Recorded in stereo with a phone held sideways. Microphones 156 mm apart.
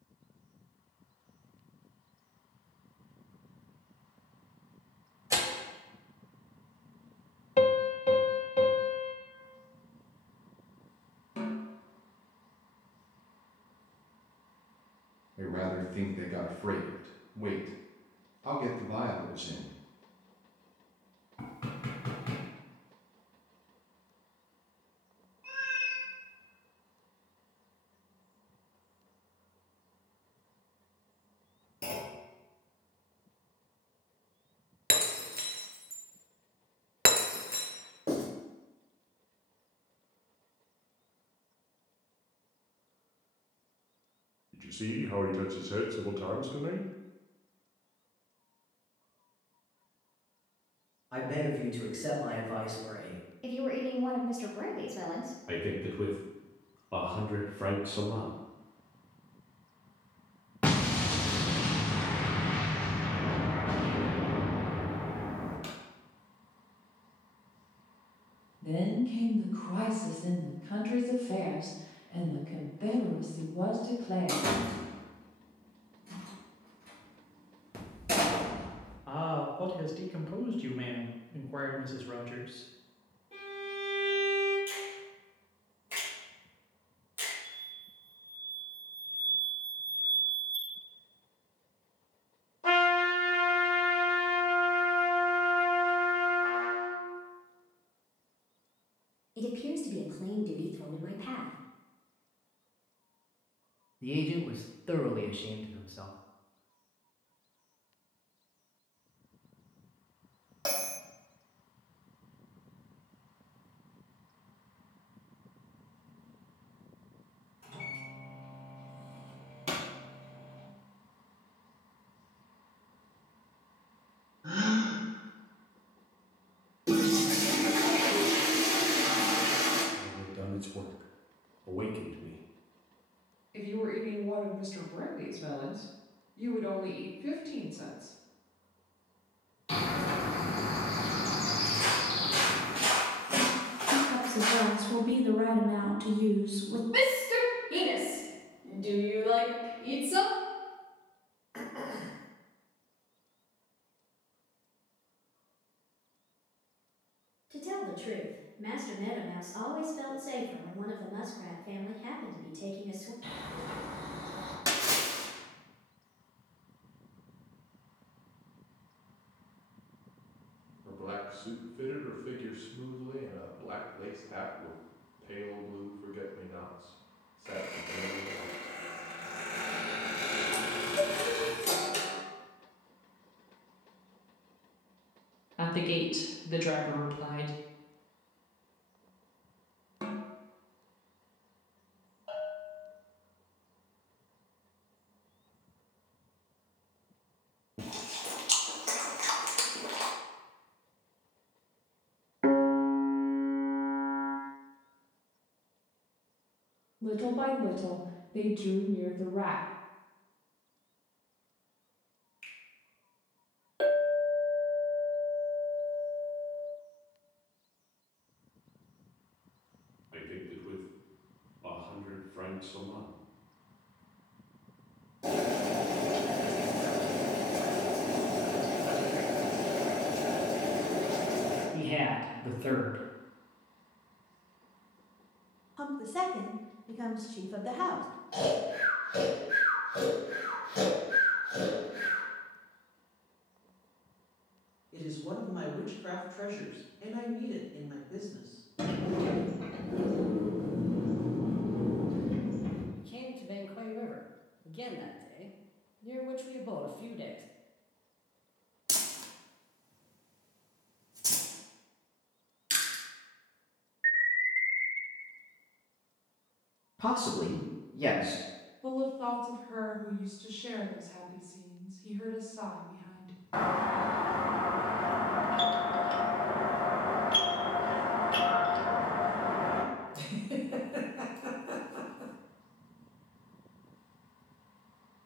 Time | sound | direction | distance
5.3 | tearing paper | 20° right (ahead or behind) | 1.1 m
7.6 | a piano | 45° left (ahead or behind) | 0.7 m
11.4 | a snare drum | 45° left (ahead or behind) | 0.9 m
15.4 | a man speaking | 45° right (ahead or behind) | 0.6 m
21.4 | knocking | 25° left (ahead or behind) | 1.6 m
25.4 | a cat meowing | 10° right (ahead or behind) | 1.2 m
31.8 | a clunk | 65° left (ahead or behind) | 0.7 m
34.9 | breaking glass | 70° right (ahead or behind) | 0.6 m
38.1 | writing | 65° right (ahead or behind) | 1.6 m
44.5 | a man speaking | 20° right (ahead or behind) | 0.6 m
51.1 | a man speaking | 5° right (ahead or behind) | 1.7 m
53.4 | a woman speaking | centre (ahead or behind) | 0.5 m
55.5 | a man speaking | 10° right (ahead or behind) | 0.6 m
60.6 | an explosion | 10° left (ahead or behind) | 0.7 m
65.6 | a pop | 40° right (ahead or behind) | 0.8 m
68.6 | a woman speaking | 55° left (ahead or behind) | 1.8 m
74.3 | a door slam | 65° right (ahead or behind) | 1.0 m
79.1 | a man speaking | 5° left (ahead or behind) | 0.9 m
83.3 | a violin | 40° right (ahead or behind) | 1.4 m
84.7 | a finger snap | 10° right (ahead or behind) | 1.0 m
87.4 | an explosion | 70° right (ahead or behind) | 1.2 m
92.6 | a trumpet | 50° left (ahead or behind) | 1.2 m
99.4 | a woman speaking | 15° left (ahead or behind) | 0.9 m
104.0 | a man speaking | 10° left (ahead or behind) | 0.6 m
110.7 | a bell | 25° right (ahead or behind) | 1.0 m
117.6 | a microwave | 70° right (ahead or behind) | 1.6 m
119.7 | a pop | 45° right (ahead or behind) | 1.6 m
124.4 | a gasp | 25° right (ahead or behind) | 1.2 m
126.9 | a toilet flushing | 20° right (ahead or behind) | 0.7 m
129.9 | a man speaking | 35° right (ahead or behind) | 0.6 m
133.5 | a woman speaking | 75° left (ahead or behind) | 1.4 m
139.7 | a bird | 40° left (ahead or behind) | 0.7 m
141.7 | footsteps | 55° right (ahead or behind) | 1.7 m
143.9 | a woman speaking | 75° right (ahead or behind) | 0.7 m
146.9 | a shout | 25° right (ahead or behind) | 2.0 m
151.5 | throat clearing | 5° right (ahead or behind) | 0.8 m
157.5 | a woman speaking | 80° right | 1.6 m
163.2 | a bird | 70° right (ahead or behind) | 1.6 m
164.7 | a splash | 20° right (ahead or behind) | 0.7 m
170.8 | a man speaking | 40° right (ahead or behind) | 1.0 m
177.4 | a squeak | 35° left (ahead or behind) | 1.6 m
180.5 | a chime | 45° left (ahead or behind) | 0.6 m
185.6 | a woman speaking | 55° left (ahead or behind) | 0.8 m
190.0 | a snare drum | 25° right (ahead or behind) | 0.5 m
192.3 | a bell | 35° right (ahead or behind) | 0.8 m
197.8 | chewing | 40° right (ahead or behind) | 0.8 m
202.4 | a piano | 80° right | 0.5 m
207.0 | a woman speaking | 35° left (ahead or behind) | 0.8 m
212.4 | a finger snap | 60° left (ahead or behind) | 0.9 m
213.8 | a clink | 30° right (ahead or behind) | 0.7 m
220.1 | a man speaking | 25° right (ahead or behind) | 1.9 m
225.2 | boiling | 20° right (ahead or behind) | 1.2 m
231.7 | a man speaking | 55° right (ahead or behind) | 0.9 m
235.8 | a woman speaking | centre (ahead or behind) | 0.6 m
238.3 | snoring | 65° left (ahead or behind) | 1.4 m
244.9 | a woman speaking | 20° left (ahead or behind) | 1.5 m
248.8 | a sliding door | 30° left (ahead or behind) | 1.2 m
252.9 | a man speaking | 30° left (ahead or behind) | 0.6 m
258.9 | crumpling | 20° right (ahead or behind) | 0.5 m
262.7 | chewing | 50° right (ahead or behind) | 0.5 m
264.0 | an alarm | 50° right (ahead or behind) | 1.2 m
267.0 | a man speaking | 25° left (ahead or behind) | 0.7 m
268.8 | a woman speaking | centre (ahead or behind) | 1.5 m
273.5 | a doorbell | 30° left (ahead or behind) | 0.6 m
280.1 | a giggle | 30° right (ahead or behind) | 0.8 m